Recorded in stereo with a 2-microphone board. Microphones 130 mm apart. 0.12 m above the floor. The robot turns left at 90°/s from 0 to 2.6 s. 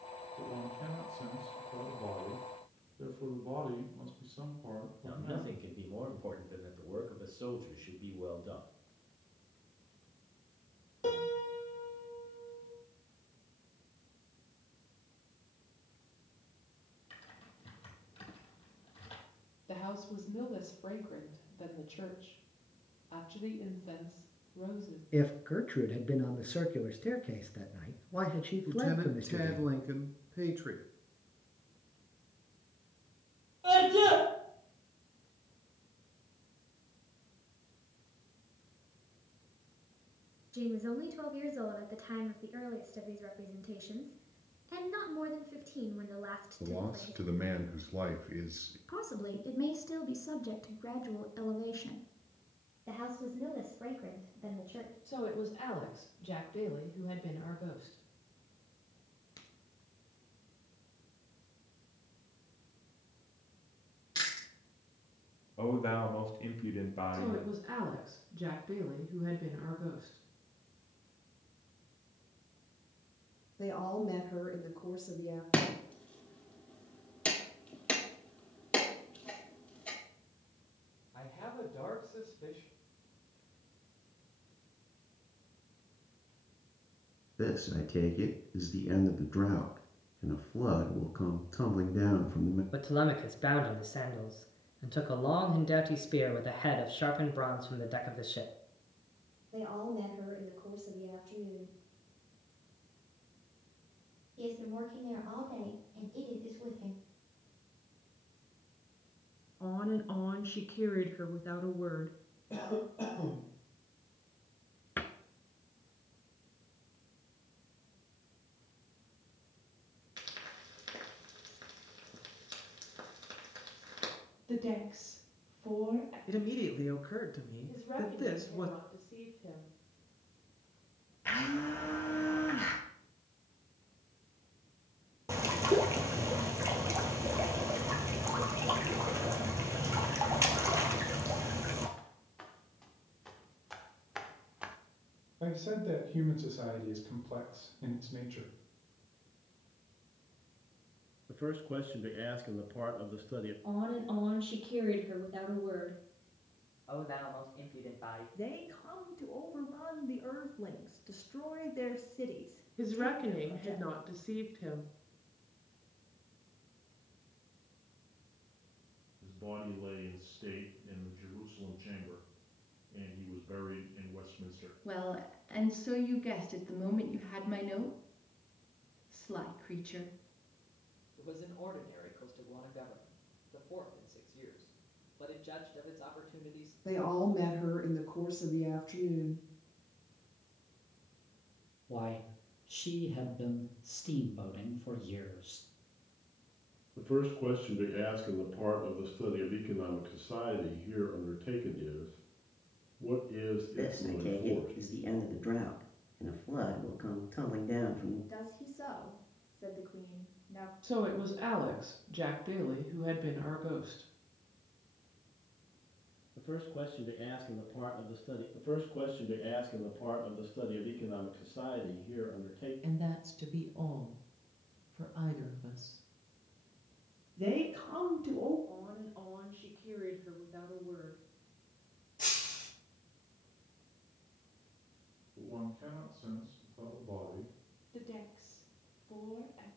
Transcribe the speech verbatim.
So one cannot sense without a body, therefore the body must be some part of Now, man. nothing can be more important than that the work of a soldier should be well done. The house was no less fragrant than the church. After the incense, roses. If Gertrude had been on the circular staircase that night, why had she fled from Lieutenant Mister Ted Dale? Lincoln, patriot. Jane was only twelve years old at the time of the earliest of these representations, and not more than fifteen when the last took place. Lost to the man whose life is... Possibly, it may still be subject to gradual elevation. The house was no less fragrant than the church. So it was Alex, Jack Bailey, who had been our ghost. O thou most impudent body. So it was Alex, Jack Bailey, who had been our ghost. They all met her in the course of the afternoon. I have a dark suspicion. This, I take it, is the end of the drought, and a flood will come tumbling down from the... But Telemachus bound on the sandals, and took a long and doughty spear with a head of sharpened bronze from the deck of the ship. They all met her in the course of the afternoon. He has been working there all day, and Edith is with him. On and on she carried her without a word. The decks, four... It immediately occurred to me His that this was... not deceived him. I've said that human society is complex in its nature. The first question to ask on the part of the study. On and on she carried her without a word. O thou most impudent body. They come to overrun the earthlings, destroy their cities. His reckoning had not deceived him. His body lay in state in the Jerusalem chamber, and he was buried in Westminster. Well, and so you guessed it the moment you had my note? Sly creature. It was an ordinary Costaguana government, the fourth in six years, but it judged of its opportunities. They all met her in the course of the afternoon. Why, she had been steamboating for years. The first question to ask on the part of the study of economic society here undertaken is, what is this? I take it, is the end of the drought, and a flood will come tumbling down from... Does he so? Said the queen. No. So it was Alex, Jack Bailey, who had been our ghost. The first question to ask in the part of the study, the first question to ask in the part of the study of economic society here undertaken. And that's to be all, for either of us. They come to oh, on and on she carried her without a word. But one cannot sense without a body. The decks, four at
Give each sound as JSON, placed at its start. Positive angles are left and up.
{"t": 0.4, "sound": "a man speaking", "azimuth_deg": 150, "distance_m": 3.5}
{"t": 5.0, "sound": "a man speaking", "side_deg": -35, "distance_m": 2.5}
{"t": 11.0, "sound": "a piano", "side_deg": 75, "distance_m": 1.2}
{"t": 17.1, "sound": "typing on a keyboard", "side_deg": 50, "distance_m": 2.0}
{"t": 19.7, "sound": "a woman speaking", "side_deg": 70, "distance_m": 3.5}
{"t": 25.1, "sound": "a man speaking", "side_deg": 10, "distance_m": 1.3}
{"t": 28.7, "sound": "a man speaking", "side_deg": -20, "distance_m": 1.2}
{"t": 33.6, "sound": "a scream", "side_deg": -45, "distance_m": 4.5}
{"t": 40.5, "sound": "a woman speaking", "side_deg": -25, "distance_m": 1.7}
{"t": 46.6, "sound": "a man speaking", "side_deg": -20, "distance_m": 1.5}
{"t": 48.9, "sound": "a woman speaking", "side_deg": 25, "distance_m": 1.3}
{"t": 52.9, "sound": "a woman speaking", "side_deg": -20, "distance_m": 2.5}
{"t": 55.0, "sound": "a woman speaking", "side_deg": 60, "distance_m": 4.5}
{"t": 59.4, "sound": "a crack", "side_deg": 30, "distance_m": 2.0}
{"t": 64.2, "sound": "chewing", "side_deg": 30, "distance_m": 5.5}
{"t": 65.6, "sound": "a man speaking", "side_deg": 50, "distance_m": 2.5}
{"t": 67.1, "sound": "a woman speaking", "side_deg": -30, "distance_m": 1.5}
{"t": 73.6, "sound": "a woman speaking", "side_deg": 30, "distance_m": 2.5}
{"t": 75.5, "sound": "chopping", "side_deg": 10, "distance_m": 2.0}
{"t": 81.1, "sound": "a man speaking", "side_deg": 50, "distance_m": 4.5}
{"t": 87.4, "sound": "a man speaking", "side_deg": 20, "distance_m": 1.2}
{"t": 92.7, "sound": "a man speaking", "side_deg": 40, "distance_m": 1.4}
{"t": 99.5, "sound": "a woman speaking", "side_deg": -65, "distance_m": 6.0}
{"t": 104.4, "sound": "a woman speaking", "side_deg": -65, "distance_m": 6.5}
{"t": 109.6, "sound": "a woman speaking", "side_deg": 20, "distance_m": 1.1}
{"t": 112.5, "sound": "a cough", "side_deg": 15, "distance_m": 4.0}
{"t": 115.0, "sound": "a cupboard door", "side_deg": 15, "distance_m": 0.7}
{"t": 120.2, "sound": "frying", "side_deg": -35, "distance_m": 1.9}
{"t": 124.5, "sound": "a woman speaking", "side_deg": -60, "distance_m": 5.5}
{"t": 126.3, "sound": "a man speaking", "side_deg": 30, "distance_m": 1.3}
{"t": 127.7, "sound": "a woman speaking", "side_deg": 70, "distance_m": 4.5}
{"t": 131.2, "sound": "a blender", "side_deg": 15, "distance_m": 2.5}
{"t": 135.3, "sound": "a bird", "side_deg": -25, "distance_m": 1.4}
{"t": 142.0, "sound": "footsteps", "side_deg": 10, "distance_m": 3.0}
{"t": 145.4, "sound": "a man speaking", "side_deg": -60, "distance_m": 5.0}
{"t": 151.3, "sound": "a man speaking", "side_deg": -15, "distance_m": 1.2}
{"t": 153.6, "sound": "a woman speaking", "side_deg": -45, "distance_m": 3.5}
{"t": 156.9, "sound": "a man speaking", "side_deg": 30, "distance_m": 4.5}
{"t": 158.3, "sound": "a woman speaking", "side_deg": 25, "distance_m": 2.0}
{"t": 162.8, "sound": "a woman speaking", "side_deg": 5, "distance_m": 1.8}
{"t": 169.2, "sound": "a man speaking", "side_deg": -35, "distance_m": 2.0}
{"t": 174.8, "sound": "a woman speaking", "side_deg": 10, "distance_m": 2.0}
{"t": 181.2, "sound": "a man speaking", "side_deg": 70, "distance_m": 3.5}
{"t": 186.8, "sound": "a woman speaking", "side_deg": 30, "distance_m": 2.5}
{"t": 191.9, "sound": "a man speaking", "side_deg": 60, "distance_m": 2.5}
{"t": 197.0, "sound": "a man speaking", "side_deg": -10, "distance_m": 3.5}
{"t": 203.8, "sound": "a man speaking", "side_deg": 15, "distance_m": 2.5}
{"t": 208.3, "sound": "a woman speaking", "side_deg": 25, "distance_m": 2.5}
{"t": 210.8, "sound": "a woman speaking", "side_deg": -35, "distance_m": 2.5}
{"t": 216.4, "sound": "a man speaking", "side_deg": 45, "distance_m": 1.6}
{"t": 218.5, "sound": "a man speaking", "side_deg": 40, "distance_m": 2.5}
{"t": 222.8, "sound": "a woman speaking", "side_deg": -55, "distance_m": 2.0}
{"t": 227.4, "sound": "a woman speaking", "side_deg": -55, "distance_m": 2.5}
{"t": 228.7, "sound": "a woman speaking", "side_deg": -15, "distance_m": 4.0}
{"t": 232.2, "sound": "breaking glass", "side_deg": 80, "distance_m": 2.5}
{"t": 235.4, "sound": "a man speaking", "side_deg": -45, "distance_m": 4.0}
{"t": 237.9, "sound": "a woman speaking", "side_deg": 55, "distance_m": 5.0}